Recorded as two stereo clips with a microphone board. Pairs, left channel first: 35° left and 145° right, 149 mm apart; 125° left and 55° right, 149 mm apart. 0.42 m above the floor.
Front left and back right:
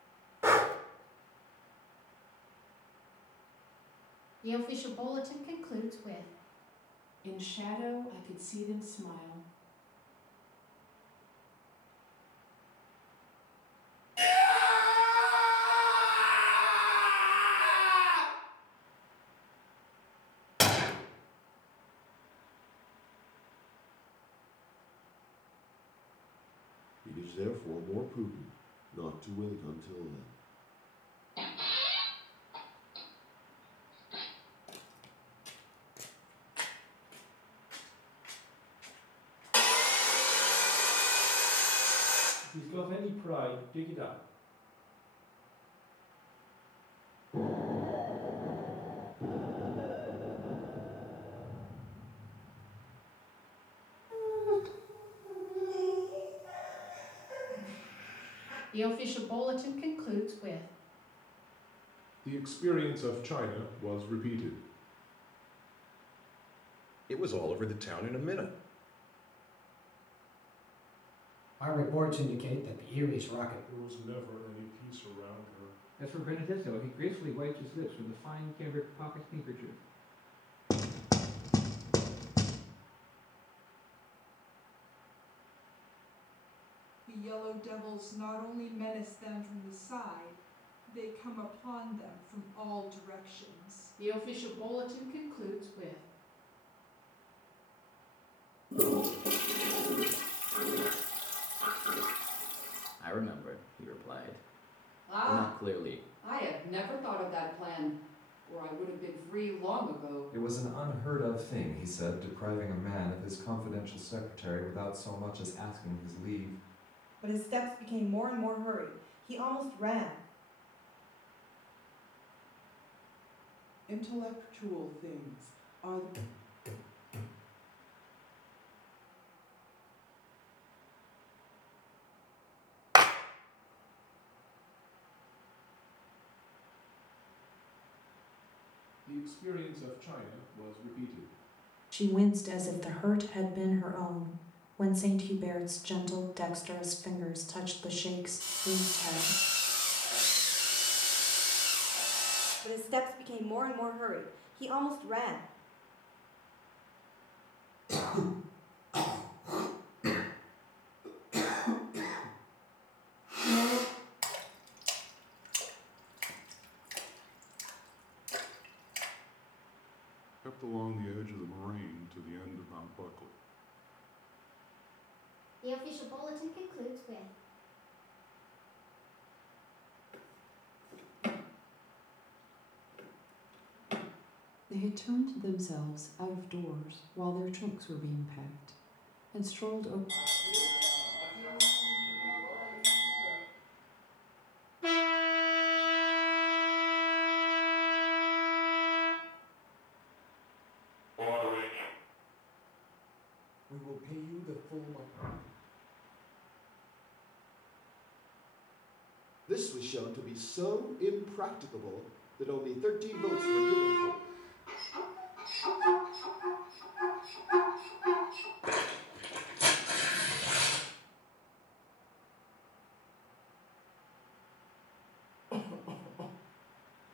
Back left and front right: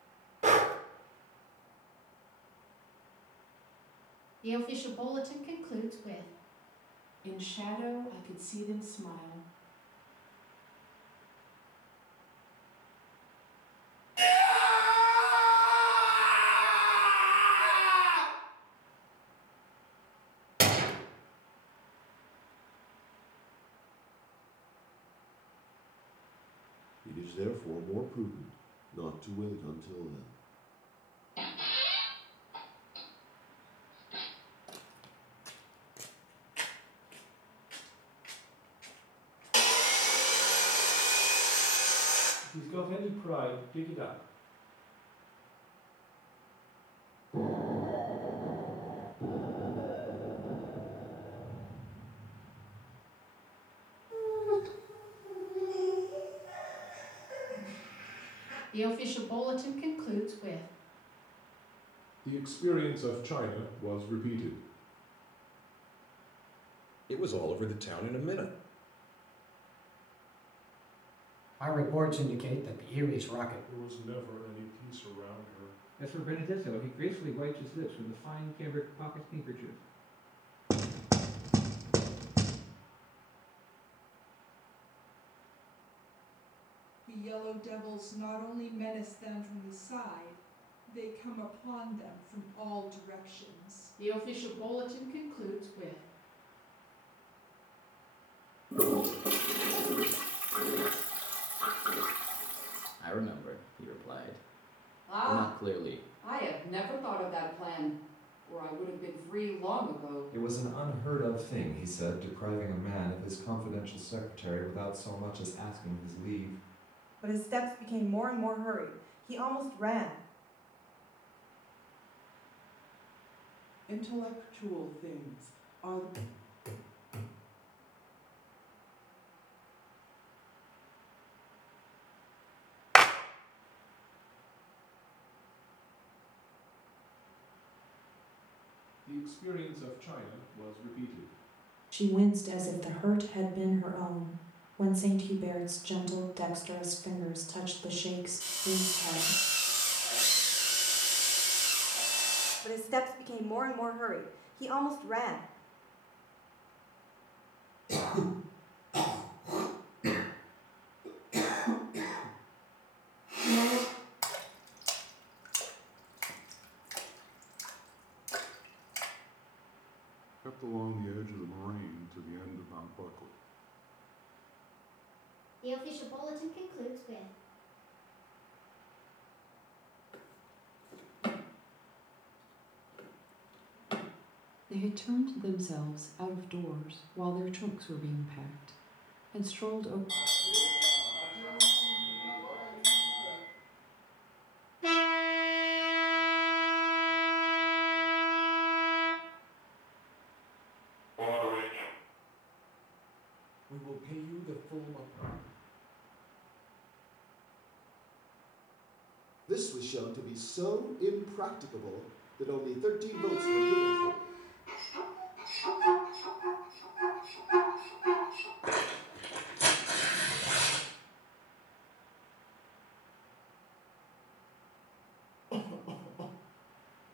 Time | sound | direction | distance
0.4 | breathing | 75° right | 0.6 m
4.4 | a woman speaking | 100° left | 2.5 m
7.2 | a woman speaking | 75° left | 3.5 m
14.2 | a scream | 75° left | 3.5 m
20.6 | a gunshot | 55° right | 0.7 m
27.1 | a man speaking | 80° left | 0.8 m
31.4 | a squeak | 95° left | 2.5 m
34.7 | footsteps | straight ahead | 0.9 m
39.5 | sawing | 110° left | 1.0 m
42.4 | a man speaking | 80° left | 2.5 m
47.3 | an explosion | 95° left | 1.3 m
49.2 | an explosion | 130° left | 0.8 m
54.1 | laughter | 110° left | 4 m
58.7 | a woman speaking | 115° left | 3 m
62.2 | a man speaking | 115° left | 1.2 m
67.1 | a man speaking | 115° left | 0.9 m
71.6 | a man speaking | 30° left | 2 m
73.7 | a man speaking | 105° right | 1.9 m
76.0 | a man speaking | 90° left | 3.5 m
80.7 | knocking | 5° right | 0.6 m
87.1 | a woman speaking | 115° left | 3.5 m
94.0 | a woman speaking | 85° left | 4 m
98.7 | a toilet flushing | 135° right | 1.2 m
103.0 | a man speaking | 95° left | 0.9 m
105.1 | a woman speaking | 75° left | 3 m
110.3 | a man speaking | 100° left | 3.5 m
117.2 | a woman speaking | 125° right | 2.0 m
123.9 | a woman speaking | 75° left | 3 m
126.2 | knocking | 60° left | 2.5 m
132.9 | a clap | 150° right | 0.5 m
139.1 | a man speaking | 85° left | 3 m
141.9 | a woman speaking | 55° right | 1.6 m
148.4 | a drill | 90° left | 4.5 m
152.6 | a woman speaking | 175° right | 0.9 m
157.9 | throat clearing | 105° left | 4 m
164.2 | a splash | 165° right | 0.9 m
170.4 | a man speaking | 60° right | 0.8 m
175.6 | a woman speaking | 135° left | 1.9 m
180.1 | a drawer | straight behind | 1.0 m
184.7 | a woman speaking | 10° left | 1.0 m
190.1 | a bell | 65° left | 2 m
194.8 | a trumpet | 90° left | 4 m
201.2 | a man speaking | 70° left | 2.5 m
203.7 | a man speaking | 90° right | 1.8 m
205.1 | a whoosh | 100° left | 1.1 m
209.5 | a man speaking | 75° right | 1.2 m
213.1 | a shout | 95° left | 4.5 m
218.6 | tearing paper | 80° left | 3.5 m
225.5 | a cough | 110° left | 1.4 m